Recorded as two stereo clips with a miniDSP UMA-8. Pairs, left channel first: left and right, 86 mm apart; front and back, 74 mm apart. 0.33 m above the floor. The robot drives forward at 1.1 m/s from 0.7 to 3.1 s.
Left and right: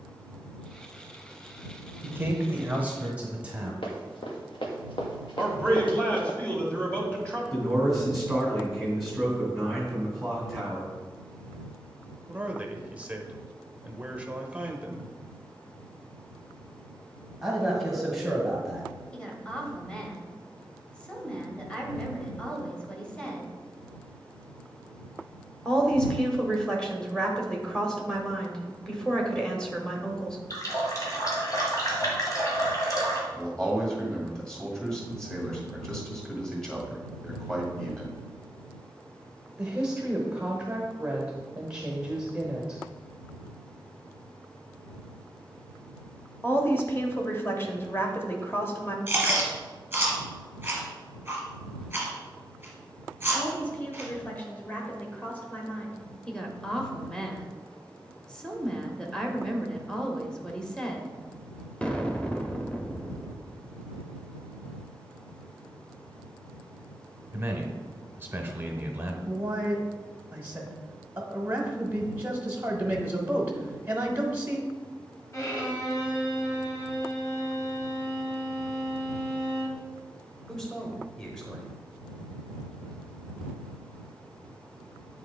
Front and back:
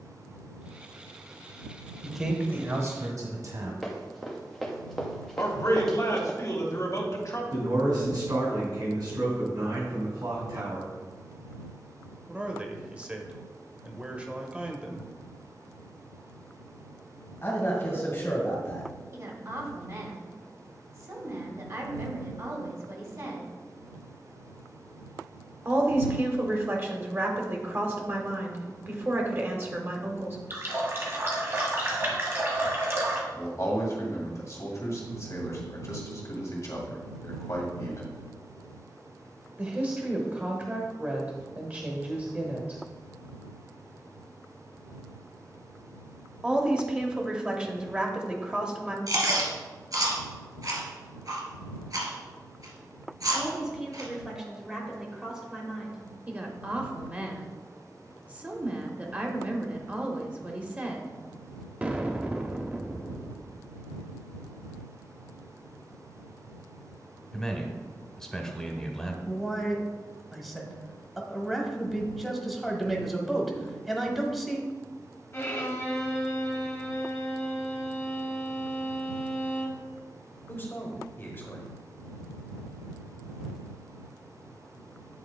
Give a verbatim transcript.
He came to the outskirts of the town. Our brave lads feel that they're about to trumpet. Sonorous and startling came the stroke of nine from the clock tower. What are they, he said, and where shall I find them? I do not feel so sure about that. He got awful mad. So mad that I remembered always what he said. All these painful reflections rapidly crossed my mind before I could answer my uncle's. I will always remember that soldiers and sailors are just as good as each other. They're quite even. The history of contract rent and changes in it. All these painful reflections rapidly crossed my mind. All these painful reflections rapidly crossed my mind. He got awful mad. So mad that I remembered it always what he said. Many, especially in the Atlantic. Why, I said, a, a raft would be just as hard to make as a boat, and I don't see... Who's phone? He exclaimed.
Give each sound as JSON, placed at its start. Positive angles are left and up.
{"t": 2.0, "sound": "a man speaking", "azimuth_deg": -75, "distance_m": 0.9}
{"t": 3.8, "sound": "running footsteps", "azimuth_deg": 90, "distance_m": 2.0}
{"t": 5.4, "sound": "a man speaking", "azimuth_deg": 20, "distance_m": 1.7}
{"t": 7.5, "sound": "a man speaking", "azimuth_deg": -175, "distance_m": 3.0}
{"t": 12.3, "sound": "a man speaking", "azimuth_deg": -135, "distance_m": 0.8}
{"t": 17.4, "sound": "a man speaking", "azimuth_deg": 0, "distance_m": 1.7}
{"t": 19.1, "sound": "a woman speaking", "azimuth_deg": 160, "distance_m": 1.4}
{"t": 25.6, "sound": "a woman speaking", "azimuth_deg": 165, "distance_m": 1.1}
{"t": 30.5, "sound": "a running tap", "azimuth_deg": 130, "distance_m": 1.6}
{"t": 33.3, "sound": "a man speaking", "azimuth_deg": 5, "distance_m": 1.9}
{"t": 39.6, "sound": "a woman speaking", "azimuth_deg": -160, "distance_m": 1.0}
{"t": 46.4, "sound": "a woman speaking", "azimuth_deg": 115, "distance_m": 0.9}
{"t": 49.1, "sound": "chewing", "azimuth_deg": -155, "distance_m": 1.7}
{"t": 53.3, "sound": "a woman speaking", "azimuth_deg": 115, "distance_m": 1.2}
{"t": 56.3, "sound": "a woman speaking", "azimuth_deg": 155, "distance_m": 0.9}
{"t": 61.8, "sound": "an explosion", "azimuth_deg": 140, "distance_m": 0.6}
{"t": 67.3, "sound": "a man speaking", "azimuth_deg": -70, "distance_m": 0.9}
{"t": 69.2, "sound": "a man speaking", "azimuth_deg": -95, "distance_m": 0.9}
{"t": 75.3, "sound": "a violin", "azimuth_deg": 45, "distance_m": 1.2}
{"t": 80.5, "sound": "a man speaking", "azimuth_deg": 15, "distance_m": 1.2}